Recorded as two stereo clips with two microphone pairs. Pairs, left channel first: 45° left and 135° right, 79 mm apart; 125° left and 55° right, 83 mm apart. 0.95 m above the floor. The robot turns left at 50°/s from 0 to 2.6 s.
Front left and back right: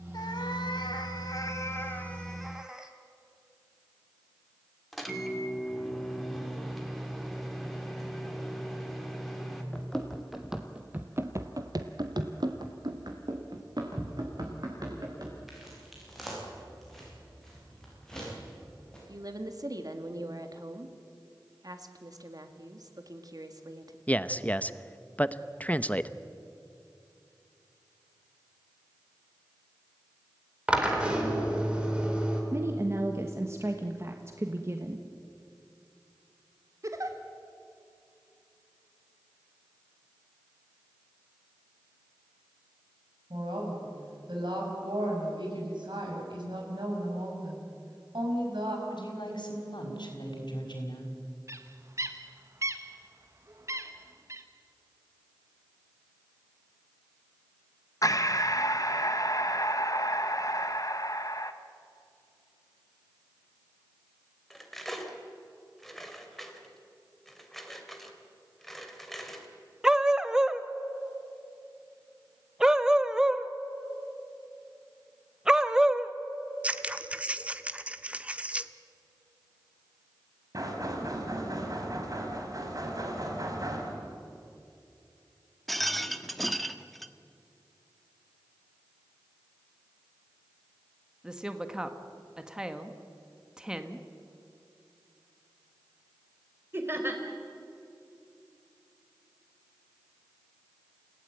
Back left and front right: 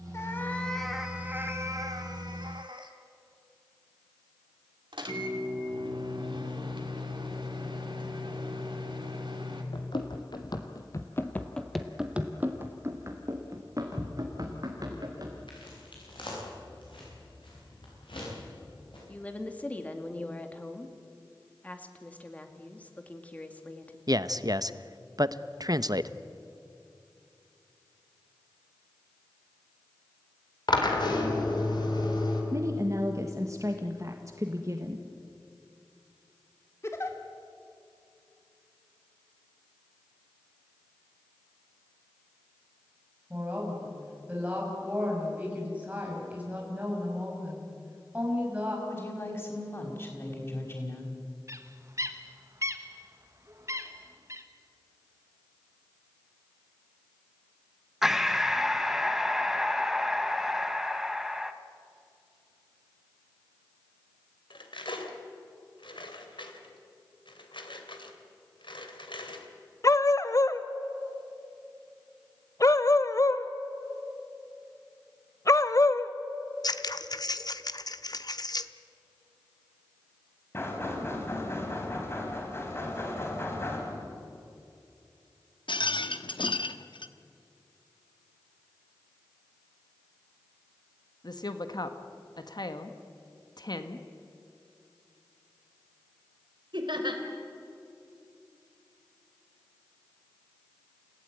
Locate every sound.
0.1 s a cat meowing: 70° left, 2.0 m; by 2.9 s 50° right, 2.0 m
4.9 s a microwave: 45° right, 3 m
9.7 s running footsteps: 125° left, 2.5 m; by 15.4 s 95° right, 5.5 m
15.5 s footsteps: 140° left, 9 m; by 19.0 s 125° left, 11 m
19.1 s a woman speaking: 165° right, 2 m
24.1 s a man speaking: 25° right, 0.7 m
30.7 s a drill: 150° left, 4 m
32.5 s a woman speaking: 90° right, 1.3 m
36.8 s a giggle: straight behind, 2.5 m
43.3 s a woman speaking: 130° right, 7 m
48.9 s a woman speaking: 65° left, 5.5 m
51.5 s a bird: 95° right, 1.4 m
58.0 s breathing: 30° left, 1.2 m
64.5 s cutlery clinking: 135° left, 2.5 m
69.8 s a dog barking: 145° left, 0.9 m
76.6 s scissors: 155° left, 0.8 m
80.5 s knocking: 175° right, 4 m
85.7 s a rattle: 135° left, 1.0 m
91.2 s a woman speaking: 145° left, 1.5 m
96.7 s laughter: 75° right, 4 m